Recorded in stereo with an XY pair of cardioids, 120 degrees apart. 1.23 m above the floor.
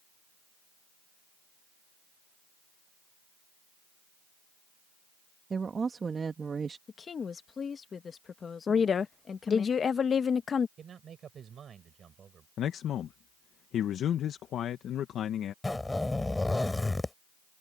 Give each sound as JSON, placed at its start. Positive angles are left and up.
{"t": 5.5, "sound": "a woman speaking", "azimuth_deg": -30}
{"t": 6.9, "sound": "a woman speaking", "azimuth_deg": 35}
{"t": 8.7, "sound": "a woman speaking", "azimuth_deg": 35}
{"t": 10.8, "sound": "a man speaking", "azimuth_deg": -45}
{"t": 12.6, "sound": "a man speaking", "azimuth_deg": 60}
{"t": 15.6, "sound": "a zipper", "azimuth_deg": 10}